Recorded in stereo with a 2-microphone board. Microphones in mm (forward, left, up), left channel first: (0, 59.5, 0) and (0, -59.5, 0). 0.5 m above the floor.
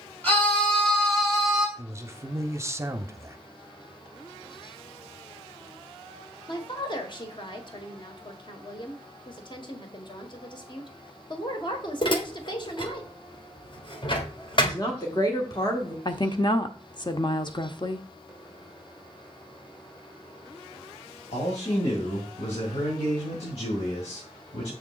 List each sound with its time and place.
0.2 s a scream: 15° left (ahead or behind), 4 m; by 1.7 s 10° right (ahead or behind), 3.5 m
1.8 s a man speaking: 25° right (ahead or behind), 0.7 m
6.5 s a woman speaking: 40° left (ahead or behind), 1.6 m
12.0 s dishes clattering: 40° left (ahead or behind), 1.3 m
14.6 s a woman speaking: 35° left (ahead or behind), 1.3 m
16.1 s a woman speaking: 40° left (ahead or behind), 0.8 m
21.3 s a man speaking: 65° left (ahead or behind), 2.5 m